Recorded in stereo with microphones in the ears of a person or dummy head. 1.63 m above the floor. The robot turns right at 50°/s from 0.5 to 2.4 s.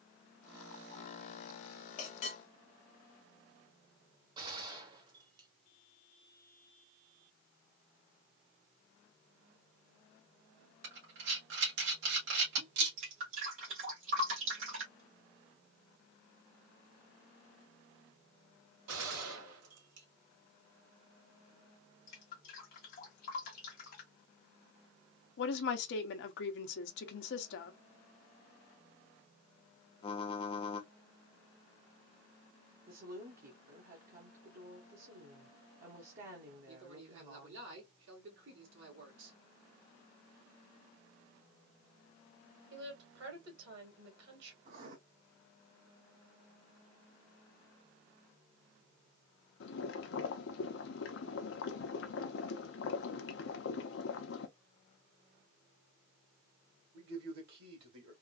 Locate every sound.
2.0 s a clink: 45° left (ahead or behind), 0.9 m
4.4 s a gunshot: 25° right (ahead or behind), 1.0 m
10.8 s breathing: 60° right (ahead or behind), 1.6 m
13.0 s dripping: 50° right (ahead or behind), 1.8 m
18.9 s a gunshot: 70° right (ahead or behind), 1.8 m
22.1 s dripping: 45° left (ahead or behind), 1.0 m
25.4 s a woman speaking: 70° left (ahead or behind), 1.0 m
30.0 s typing on a keyboard: 35° left (ahead or behind), 0.6 m
32.9 s a woman speaking: 50° right (ahead or behind), 1.1 m
36.7 s a man speaking: 80° right, 1.7 m
42.7 s a woman speaking: 75° right (ahead or behind), 2 m
44.6 s writing: 45° right (ahead or behind), 1.6 m
49.6 s boiling: 70° left (ahead or behind), 0.8 m
56.9 s a man speaking: 55° right (ahead or behind), 1.7 m